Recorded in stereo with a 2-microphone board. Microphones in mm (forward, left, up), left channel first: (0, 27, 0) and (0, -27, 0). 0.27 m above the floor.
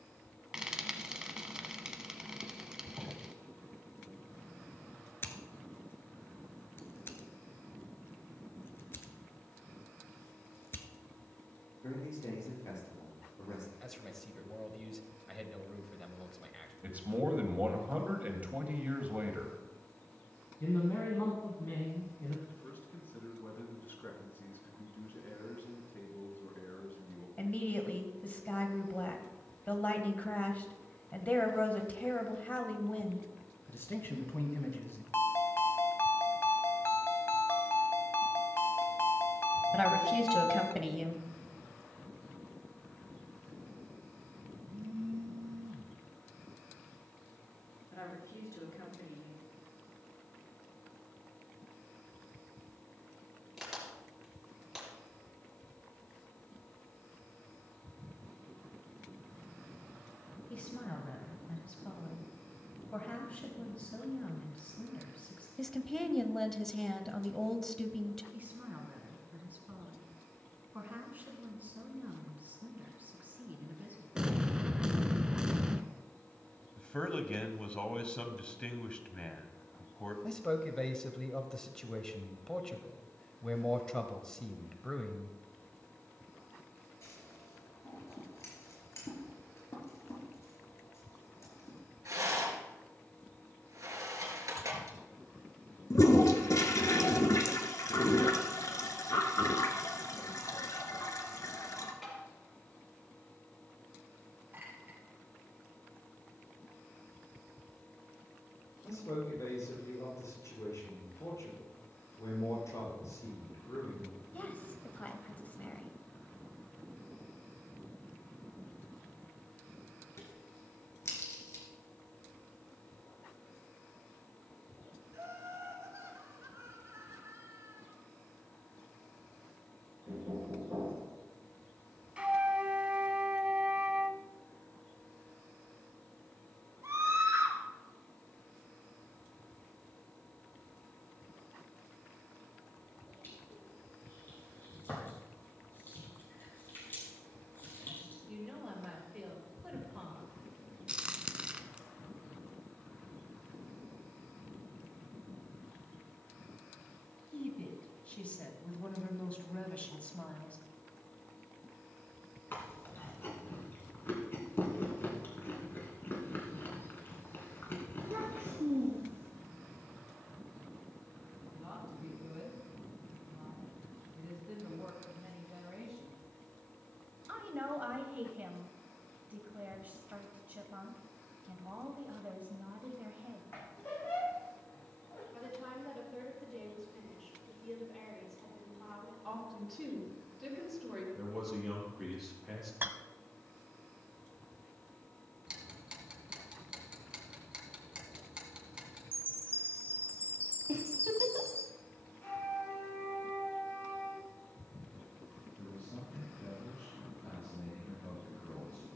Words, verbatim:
During these days at festival, a resident. As for my secret moral views, I had no room for them amongst my actual. It's more than one hundred twenty years later. In the merry month of May, in a first considered whether the discrepancies could be due to errors in the tables or errors in the. Immediately, the sky grew black, the lightning crashed, and there arose a terrible howling wind. A distinction between images. But I refuse to accompany you. But I refuse to accompany you. He smiled at her and his folly, for how should one so young and slender succeed? His companion leant his hand on the old stooping t- He smiled at her and his folly, for how should one so young and slender succeed in a business? Ferligan was always some distinguished man. Of course. They spoke evasively of the situation in Portugal, where more trouble seemed brewing. Spoke evasively of the situation in Portugal, where more trouble seemed brewing. Yes, replied Princess Mary. You know I might feel put upon. Keep it, she said, with one of her most ravishing smiles. Lakshmi. It ought to be good. Why, it has been the work of many generations. I know I hate him, declared Striped Chipmunk, and all the others nodded their heads. By the time that a third of the day was finished, the field of Aries had been plowed. Often, too, Dickens' story. There was a young priest passing. There was something devilish and fascinating about the girl's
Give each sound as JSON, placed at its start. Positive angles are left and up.
{"t": 0.5, "sound": "frying", "side_deg": -15, "distance_m": 1.2}
{"t": 5.2, "sound": "scissors", "side_deg": 45, "distance_m": 1.1}
{"t": 11.8, "sound": "a man speaking", "side_deg": 70, "distance_m": 5.0}
{"t": 13.8, "sound": "a man speaking", "side_deg": 5, "distance_m": 1.4}
{"t": 16.8, "sound": "a man speaking", "side_deg": -30, "distance_m": 1.8}
{"t": 20.6, "sound": "a man speaking", "side_deg": 45, "distance_m": 2.0}
{"t": 22.5, "sound": "a man speaking", "side_deg": 40, "distance_m": 3.0}
{"t": 27.4, "sound": "a woman speaking", "side_deg": 30, "distance_m": 1.4}
{"t": 33.7, "sound": "a man speaking", "side_deg": 45, "distance_m": 2.0}
{"t": 35.1, "sound": "a ringtone", "side_deg": 45, "distance_m": 0.5}
{"t": 39.7, "sound": "a woman speaking", "side_deg": 0, "distance_m": 1.1}
{"t": 44.6, "sound": "a phone buzzing", "side_deg": -70, "distance_m": 1.8}
{"t": 47.9, "sound": "a woman speaking", "side_deg": 70, "distance_m": 4.0}
{"t": 53.6, "sound": "a crack", "side_deg": -5, "distance_m": 4.5}
{"t": 60.5, "sound": "a woman speaking", "side_deg": 30, "distance_m": 1.5}
{"t": 65.6, "sound": "a woman speaking", "side_deg": 5, "distance_m": 1.1}
{"t": 68.3, "sound": "a woman speaking", "side_deg": -35, "distance_m": 3.0}
{"t": 74.2, "sound": "an explosion", "side_deg": -15, "distance_m": 0.8}
{"t": 76.8, "sound": "a man speaking", "side_deg": 20, "distance_m": 1.2}
{"t": 80.2, "sound": "a man speaking", "side_deg": 10, "distance_m": 0.9}
{"t": 87.0, "sound": "scissors", "side_deg": 65, "distance_m": 4.5}
{"t": 92.0, "sound": "a rattle", "side_deg": -75, "distance_m": 2.5}
{"t": 95.9, "sound": "a toilet flushing", "side_deg": 80, "distance_m": 1.3}
{"t": 102.0, "sound": "tapping", "side_deg": 5, "distance_m": 5.0}
{"t": 104.5, "sound": "a clink", "side_deg": -35, "distance_m": 4.5}
{"t": 108.8, "sound": "a man speaking", "side_deg": 70, "distance_m": 6.5}
{"t": 114.3, "sound": "a woman speaking", "side_deg": 30, "distance_m": 1.2}
{"t": 120.2, "sound": "a crack", "side_deg": 60, "distance_m": 3.0}
{"t": 125.1, "sound": "laughter", "side_deg": -55, "distance_m": 3.5}
{"t": 130.1, "sound": "knocking", "side_deg": -35, "distance_m": 3.5}
{"t": 132.2, "sound": "a flute", "side_deg": -20, "distance_m": 0.8}
{"t": 136.8, "sound": "a scream", "side_deg": -65, "distance_m": 3.0}
{"t": 143.2, "sound": "crushing", "side_deg": 40, "distance_m": 6.0}
{"t": 148.3, "sound": "a woman speaking", "side_deg": -15, "distance_m": 5.0}
{"t": 150.9, "sound": "a crack", "side_deg": -20, "distance_m": 0.8}
{"t": 157.3, "sound": "a woman speaking", "side_deg": 25, "distance_m": 2.0}
{"t": 162.5, "sound": "chewing", "side_deg": 40, "distance_m": 2.5}
{"t": 168.0, "sound": "a child speaking", "side_deg": -40, "distance_m": 5.5}
{"t": 171.5, "sound": "a woman speaking", "side_deg": -5, "distance_m": 2.5}
{"t": 177.3, "sound": "a woman speaking", "side_deg": -35, "distance_m": 1.3}
{"t": 183.5, "sound": "a squeak", "side_deg": 45, "distance_m": 4.0}
{"t": 185.3, "sound": "a woman speaking", "side_deg": 10, "distance_m": 6.0}
{"t": 189.2, "sound": "a woman speaking", "side_deg": 0, "distance_m": 6.0}
{"t": 191.2, "sound": "a man speaking", "side_deg": 0, "distance_m": 5.0}
{"t": 192.8, "sound": "a rattle", "side_deg": -40, "distance_m": 0.8}
{"t": 195.5, "sound": "ticking", "side_deg": -20, "distance_m": 2.0}
{"t": 199.1, "sound": "a chime", "side_deg": 35, "distance_m": 0.8}
{"t": 200.7, "sound": "a giggle", "side_deg": -50, "distance_m": 1.2}
{"t": 202.2, "sound": "a flute", "side_deg": 45, "distance_m": 6.5}
{"t": 205.6, "sound": "a man speaking", "side_deg": 40, "distance_m": 3.0}